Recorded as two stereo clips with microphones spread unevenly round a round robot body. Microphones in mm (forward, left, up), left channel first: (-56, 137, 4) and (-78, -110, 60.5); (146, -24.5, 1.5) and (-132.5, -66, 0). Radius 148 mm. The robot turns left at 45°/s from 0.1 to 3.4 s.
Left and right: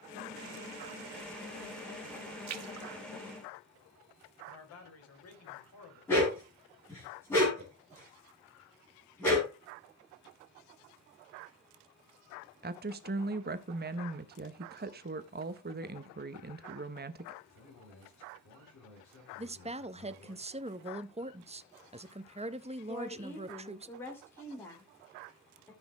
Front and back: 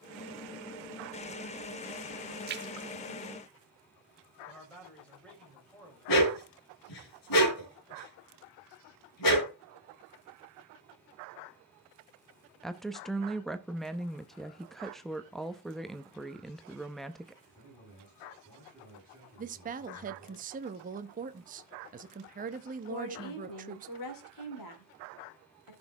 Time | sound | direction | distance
2.5 | a splash | 115° right | 0.9 m
4.5 | a man speaking | 95° left | 4 m
6.1 | a dog barking | straight ahead | 3.5 m
12.6 | a woman speaking | 80° right | 0.7 m
17.4 | a man speaking | 85° left | 7 m
19.4 | a woman speaking | 160° right | 0.7 m
22.9 | a woman speaking | 5° left | 2.5 m